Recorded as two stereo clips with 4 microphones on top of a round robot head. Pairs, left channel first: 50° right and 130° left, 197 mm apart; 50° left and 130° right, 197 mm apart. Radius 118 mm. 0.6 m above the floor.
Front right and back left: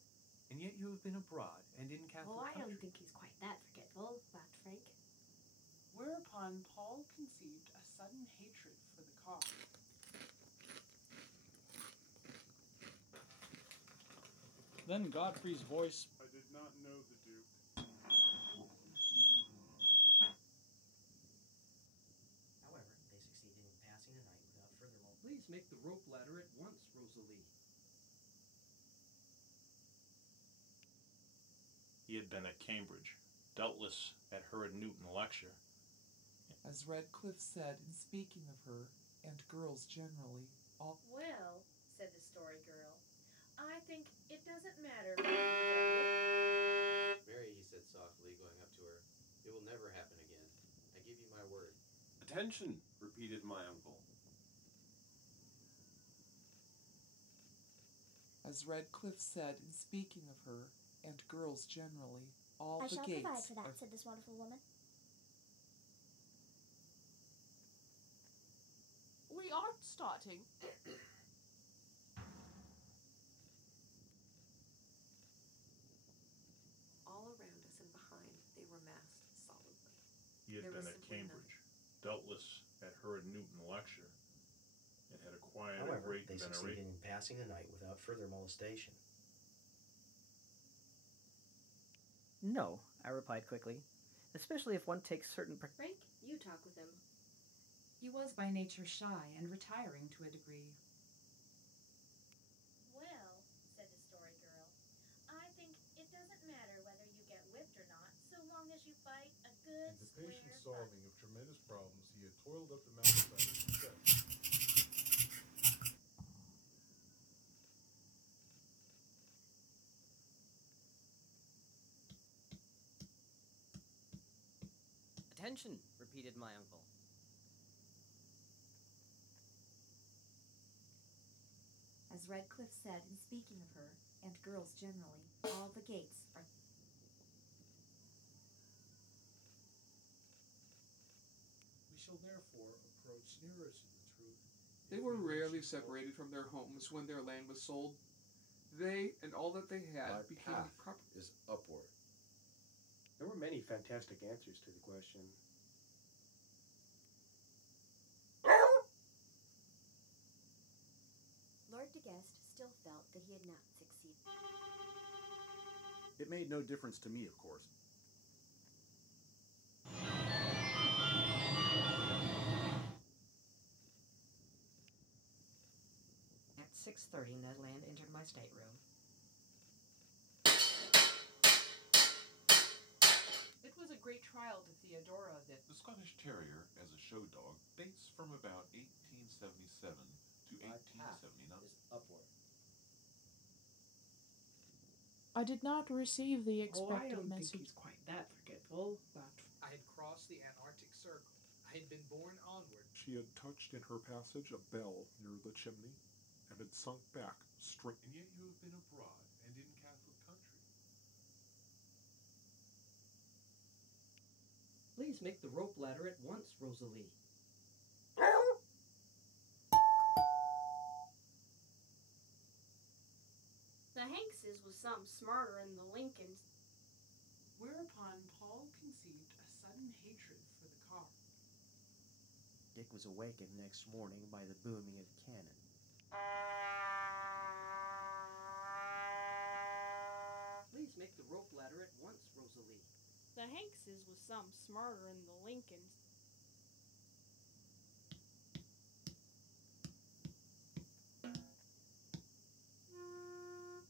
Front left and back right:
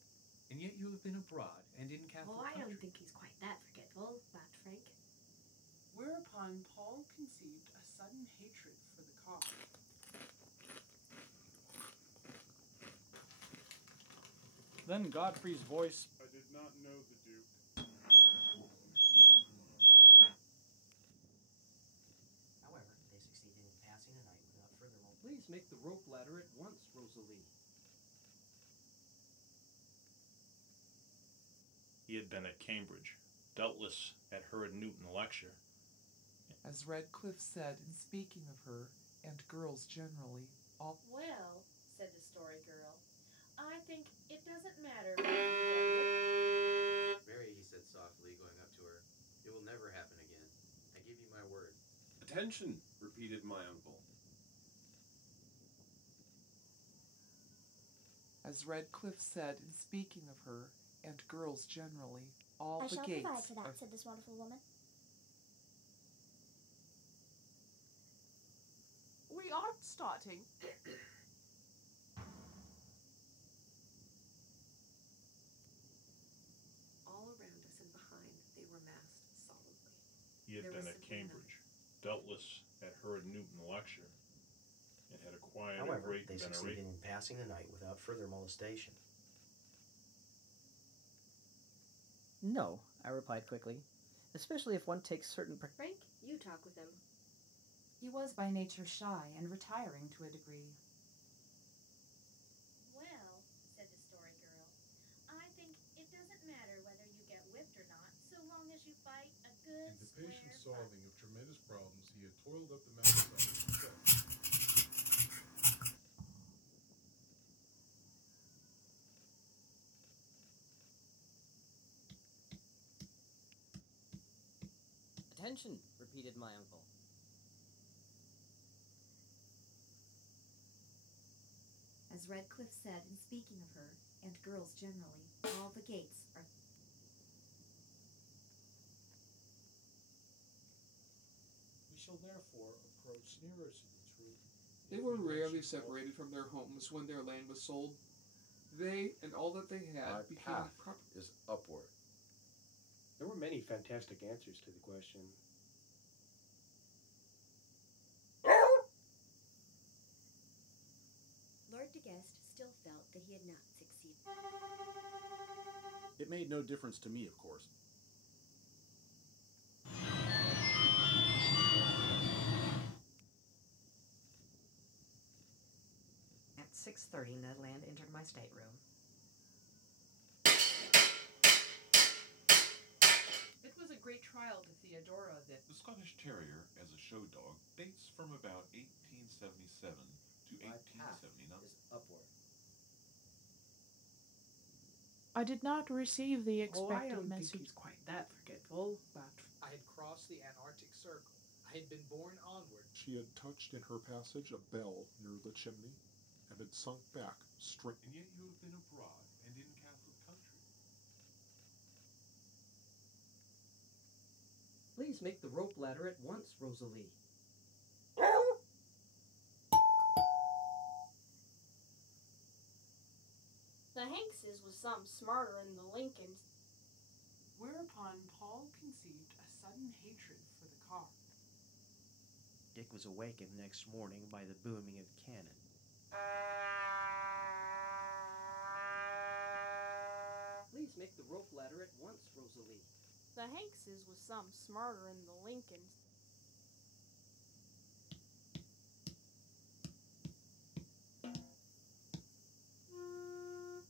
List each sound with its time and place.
0.5 s a man speaking: 25° left, 1.1 m
2.2 s a woman speaking: 130° right, 2 m
5.9 s a woman speaking: 135° right, 2.0 m
9.4 s chewing: 130° left, 0.5 m
13.1 s crumpling: 45° left, 1.2 m
14.9 s a man speaking: 60° right, 0.7 m
16.2 s a man speaking: 15° left, 1.6 m
17.8 s a fire alarm: 55° left, 2.5 m
22.6 s a man speaking: straight behind, 2.5 m
25.2 s a woman speaking: 150° left, 1.1 m
32.1 s a man speaking: 175° right, 1.0 m
36.6 s a woman speaking: 130° left, 1.1 m
41.0 s a woman speaking: 170° left, 2.5 m
45.2 s a violin: straight behind, 0.8 m
47.2 s a man speaking: 70° left, 1.8 m
52.2 s a man speaking: 150° right, 1.7 m
58.4 s a woman speaking: 55° right, 0.8 m
62.8 s a woman speaking: straight behind, 1.0 m
69.3 s a woman speaking: 10° right, 0.7 m
70.6 s throat clearing: 160° right, 2 m
72.2 s an explosion: 160° left, 1.3 m
77.0 s a woman speaking: 140° right, 1.9 m
80.5 s a man speaking: 70° left, 1.3 m
85.8 s a man speaking: straight behind, 2.5 m
92.4 s a man speaking: 165° right, 0.6 m
95.8 s a woman speaking: 5° left, 1.5 m
98.0 s a woman speaking: 160° left, 1.4 m
102.9 s a woman speaking: 175° right, 2.5 m
109.8 s a man speaking: 155° right, 2.5 m
113.0 s writing: 120° left, 0.8 m
116.2 s an explosion: 140° right, 0.7 m
122.1 s tapping: 155° right, 2.5 m
125.3 s a man speaking: 40° left, 0.6 m
132.1 s a woman speaking: 55° left, 1.3 m
135.4 s a snare drum: 20° left, 0.7 m
141.9 s a man speaking: 105° left, 1.6 m
144.9 s a man speaking: 130° right, 1.2 m
150.0 s a man speaking: 130° left, 1.4 m
153.2 s a man speaking: 15° left, 1.5 m
158.4 s a dog barking: 100° left, 1.1 m
161.7 s a woman speaking: 60° left, 1.0 m
164.2 s a violin: 50° right, 0.7 m
166.2 s a man speaking: 100° right, 0.7 m
169.8 s a phone ringing: 40° left, 0.8 m
176.6 s a man speaking: 110° left, 1.2 m
180.4 s hammering: 170° right, 0.9 m
183.6 s a woman speaking: 165° right, 2 m
185.7 s a man speaking: 175° right, 1.6 m
190.6 s a man speaking: 80° left, 1.3 m
195.3 s a woman speaking: 55° right, 0.6 m
196.7 s a woman speaking: 155° left, 1.3 m
199.6 s a man speaking: 165° left, 2.0 m
202.9 s a man speaking: 110° right, 0.8 m
208.0 s a man speaking: 95° left, 1.9 m
215.0 s a woman speaking: 110° left, 1.2 m
218.2 s a dog barking: 70° right, 0.7 m
219.7 s a doorbell: 170° right, 1.2 m
223.9 s a woman speaking: 115° left, 1.8 m
227.6 s a woman speaking: 150° left, 2 m
232.8 s a man speaking: 150° left, 0.7 m
236.1 s a trumpet: 130° right, 2.0 m
240.7 s a woman speaking: 130° left, 1.4 m
243.4 s a woman speaking: 65° right, 0.6 m
248.1 s tapping: 110° left, 0.8 m
251.2 s a snare drum: 105° left, 0.8 m
252.9 s a flute: 105° left, 1.8 m